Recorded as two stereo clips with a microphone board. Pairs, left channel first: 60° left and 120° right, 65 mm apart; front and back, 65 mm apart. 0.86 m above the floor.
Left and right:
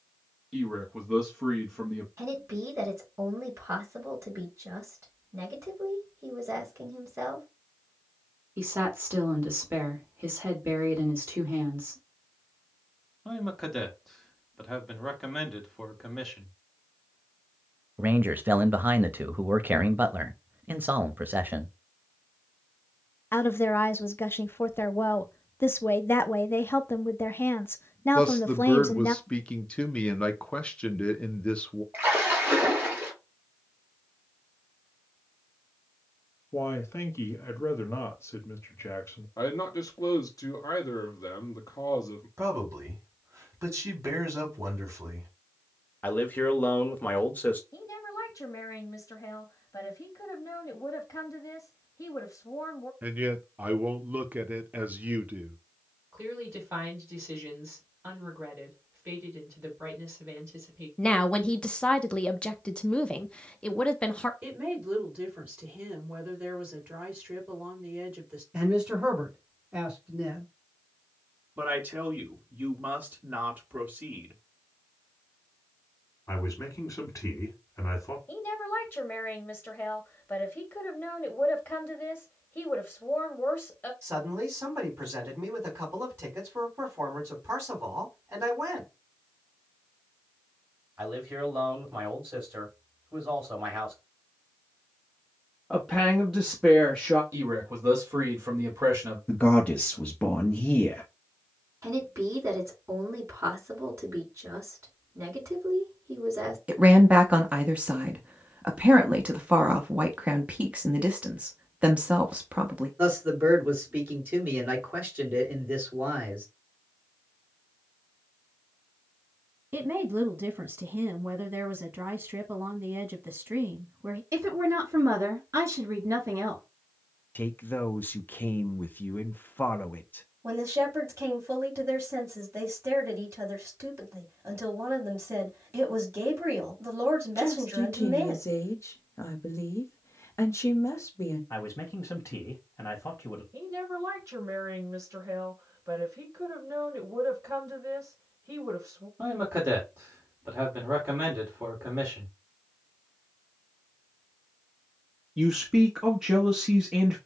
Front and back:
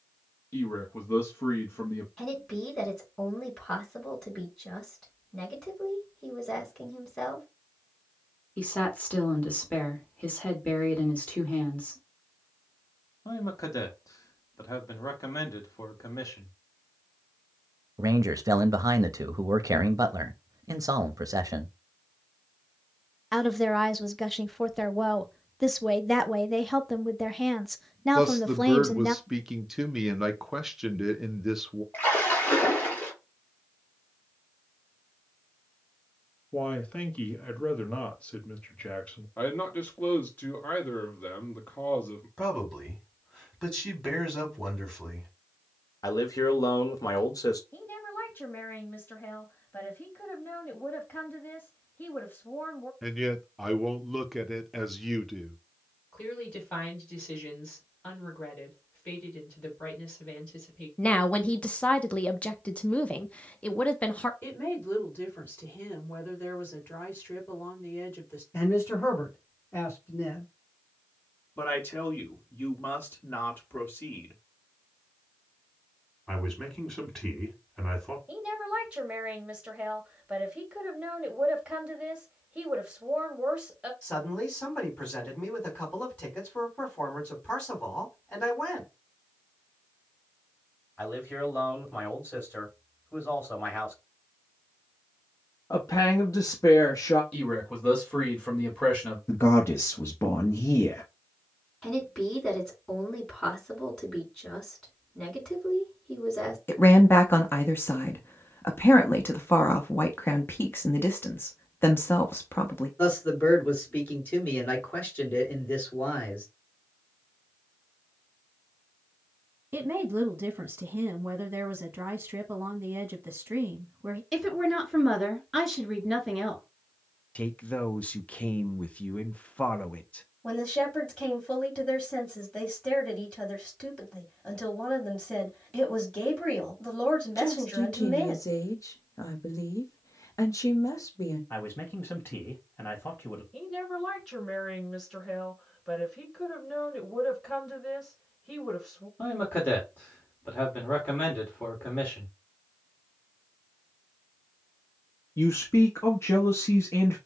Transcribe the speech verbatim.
Erech was thus freed from the... Can it be that it's only possible to be just negatively? He was asking himself. He sat still in despair, his head buried in his two hands. I am a cadet, but have been recommended for a commission. Rangers fell in behind the two who were carrying Butler, in solemn procession. Out of their eyes was gushing forth their woe. This way, that way, they helped them with their hands. Now Thus from the, the flames bird and was now... speaking to me, and I questioned it in this way. Why, thank ye, I'd rather not, said Mister Jackson. I had not disclosed to either of them the cause of... Probably, but she bears up wonderfully. I live here alone with my old sister. He never liked your marrying, Mister Hill, but if he could have known it would have come to this, he would have sworn... And yet, I won't look at it as you do. Clearly defined decisions, unregretted, faded into the brightness of anticipation. Now, when he decidedly objected to moving, it would have been hard... It made little difference to him whether there was a dry strip along the edge of the... And Mister Herbert, asked Ned. But I tell you, you must not proceed. I was making some tea, and I thought... He never liked your marrying, Mister Hill, but if he could have known it would have come to this, he would have sworn worse... Uh... Suddenly, somebody presented me with a couple of tickets for a performance of Parsifal, and I went. I live here alone with my old sister, who is also my house. A pang of despair shot... Erech was thus freed from the oppression of... The goddess was born here. Can it be that it's only possible to be just negatively? He was asked. It ran back on either side, apparently to the far-off white-crowned peaks in the distance, themselves probably. Thus the bird was speaking to me, and I questioned it in this wise. It made little difference to him whether there was a dry strip along the edge of the stream, where he... If it were not for Mother, I should read nothing else. Take those who came with you and follow it. When the shepherds came fully to their senses, they stared at each other stupidly, until one of them said, It was Gabriel, the Lord's messenger unto men. Just age, I believe, and she must be in... I was making some tea, and I thought you would have... He never liked your marrying, Mister Hill, but if he could have known it would have come to this, he would have sworn... I am a cadet, but have been recommended for a commission. You speak of jealousies and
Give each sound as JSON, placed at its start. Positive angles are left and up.
{"t": 0.5, "sound": "a man speaking", "azimuth_deg": -35, "distance_m": 1.0}
{"t": 2.2, "sound": "a woman speaking", "azimuth_deg": -80, "distance_m": 3.5}
{"t": 8.6, "sound": "a woman speaking", "azimuth_deg": -70, "distance_m": 1.7}
{"t": 13.2, "sound": "a man speaking", "azimuth_deg": -30, "distance_m": 1.1}
{"t": 18.0, "sound": "a man speaking", "azimuth_deg": 180, "distance_m": 0.6}
{"t": 23.3, "sound": "a woman speaking", "azimuth_deg": 90, "distance_m": 0.5}
{"t": 28.1, "sound": "a man speaking", "azimuth_deg": 105, "distance_m": 0.5}
{"t": 31.9, "sound": "a splash", "azimuth_deg": -65, "distance_m": 1.9}
{"t": 36.5, "sound": "a man speaking", "azimuth_deg": 60, "distance_m": 1.0}
{"t": 39.4, "sound": "a man speaking", "azimuth_deg": 60, "distance_m": 1.2}
{"t": 42.4, "sound": "a man speaking", "azimuth_deg": -80, "distance_m": 2.5}
{"t": 46.0, "sound": "a man speaking", "azimuth_deg": 0, "distance_m": 1.1}
{"t": 47.7, "sound": "a woman speaking", "azimuth_deg": 55, "distance_m": 1.6}
{"t": 53.0, "sound": "a man speaking", "azimuth_deg": -90, "distance_m": 0.7}
{"t": 56.1, "sound": "a woman speaking", "azimuth_deg": -75, "distance_m": 3.5}
{"t": 61.0, "sound": "a woman speaking", "azimuth_deg": 20, "distance_m": 0.6}
{"t": 64.4, "sound": "a woman speaking", "azimuth_deg": -60, "distance_m": 2.5}
{"t": 68.5, "sound": "a man speaking", "azimuth_deg": -50, "distance_m": 2.5}
{"t": 71.6, "sound": "a woman speaking", "azimuth_deg": -60, "distance_m": 1.5}
{"t": 76.3, "sound": "a man speaking", "azimuth_deg": 80, "distance_m": 2.0}
{"t": 78.3, "sound": "a woman speaking", "azimuth_deg": 110, "distance_m": 1.7}
{"t": 84.0, "sound": "a man speaking", "azimuth_deg": -75, "distance_m": 3.5}
{"t": 91.0, "sound": "a man speaking", "azimuth_deg": -70, "distance_m": 3.5}
{"t": 95.7, "sound": "a woman speaking", "azimuth_deg": -35, "distance_m": 0.9}
{"t": 97.3, "sound": "a man speaking", "azimuth_deg": -75, "distance_m": 1.8}
{"t": 99.3, "sound": "a man speaking", "azimuth_deg": 0, "distance_m": 0.9}
{"t": 101.8, "sound": "a woman speaking", "azimuth_deg": -80, "distance_m": 3.5}
{"t": 106.7, "sound": "a woman speaking", "azimuth_deg": -55, "distance_m": 0.7}
{"t": 113.0, "sound": "a man speaking", "azimuth_deg": -65, "distance_m": 2.0}
{"t": 119.7, "sound": "a woman speaking", "azimuth_deg": -150, "distance_m": 0.9}
{"t": 124.3, "sound": "a woman speaking", "azimuth_deg": -90, "distance_m": 2.5}
{"t": 127.3, "sound": "a man speaking", "azimuth_deg": 45, "distance_m": 0.6}
{"t": 130.4, "sound": "a woman speaking", "azimuth_deg": -75, "distance_m": 3.0}
{"t": 137.3, "sound": "a woman speaking", "azimuth_deg": 25, "distance_m": 1.1}
{"t": 141.5, "sound": "a man speaking", "azimuth_deg": 40, "distance_m": 1.5}
{"t": 143.5, "sound": "a woman speaking", "azimuth_deg": -80, "distance_m": 3.0}
{"t": 149.2, "sound": "a man speaking", "azimuth_deg": -65, "distance_m": 1.9}
{"t": 155.4, "sound": "a man speaking", "azimuth_deg": -45, "distance_m": 0.9}